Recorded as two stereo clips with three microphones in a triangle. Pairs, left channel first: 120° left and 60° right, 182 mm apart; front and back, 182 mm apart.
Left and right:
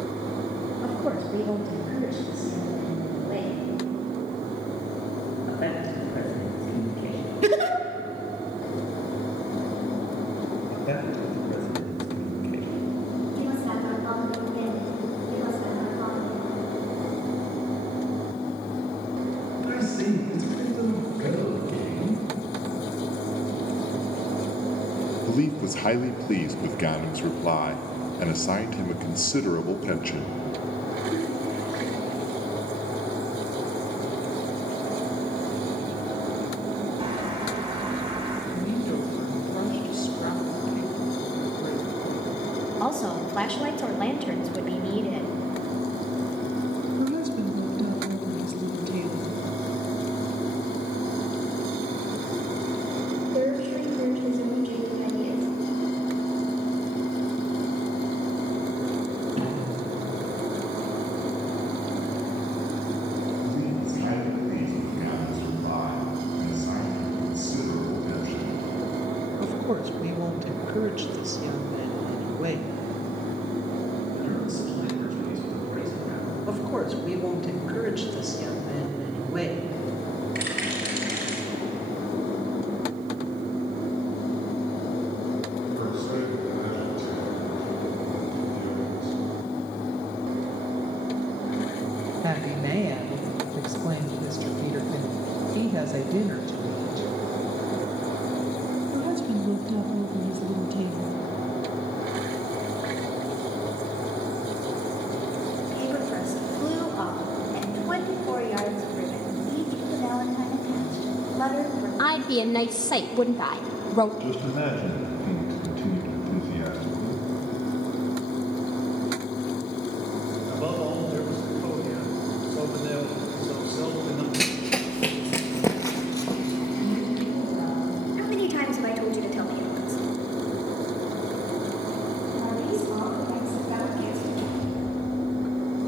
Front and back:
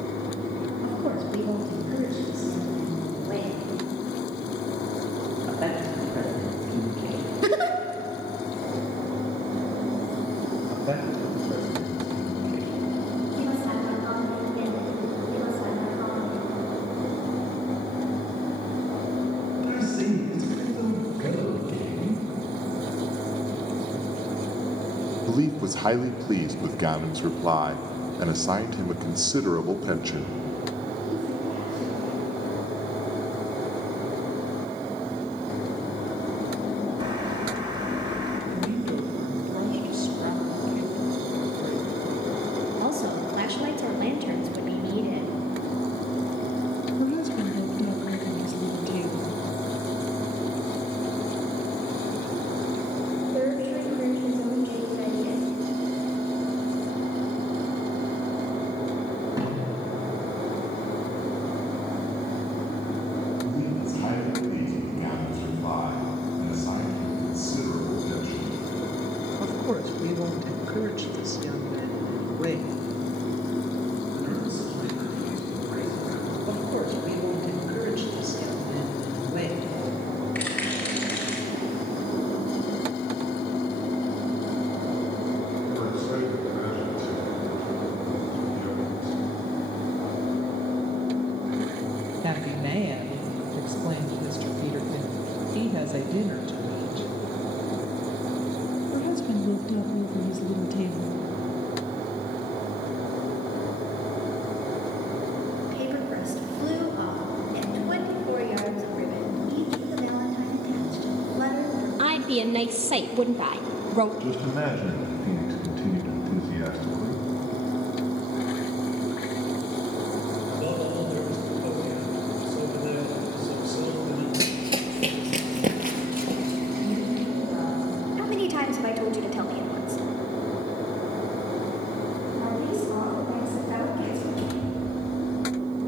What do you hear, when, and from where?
0.8 s a woman speaking: 150° right, 1.5 m; by 3.6 s 95° right, 3 m
5.5 s a man speaking: 115° left, 2.5 m
7.4 s a giggle: 115° right, 1.1 m
10.7 s a man speaking: 110° left, 5 m
13.3 s a woman speaking: 120° right, 7.5 m
19.6 s a man speaking: 65° right, 3 m
25.3 s a man speaking: 115° left, 0.7 m
31.0 s a woman speaking: 70° right, 6 m
37.0 s a bird: 115° right, 2.5 m
38.5 s a woman speaking: 150° left, 1.5 m
42.8 s a woman speaking: 155° right, 1.7 m
47.0 s a woman speaking: 40° right, 1.5 m
53.3 s a woman speaking: 105° right, 4 m
59.4 s a snare drum: 110° right, 6.5 m
63.5 s a man speaking: 55° right, 7 m
69.4 s a woman speaking: 110° right, 1.1 m
74.1 s a man speaking: 100° right, 6 m
76.5 s a woman speaking: 150° right, 2.5 m
80.3 s a rattle: 80° right, 3.5 m
85.6 s a man speaking: 80° right, 8.5 m
92.2 s a woman speaking: 125° right, 0.8 m
98.9 s a woman speaking: 15° right, 1.0 m
105.6 s a woman speaking: 165° right, 2.5 m
112.0 s a woman speaking: 170° left, 0.6 m
114.2 s a man speaking: 95° left, 1.4 m
120.5 s a man speaking: 140° right, 4 m
124.3 s running footsteps: 150° right, 1.0 m; by 127.3 s 175° right, 2 m
126.7 s a woman speaking: 90° right, 8.5 m
128.2 s a woman speaking: 130° left, 1.9 m
132.4 s a woman speaking: 120° right, 7 m
134.4 s a cupboard door: straight behind, 5.5 m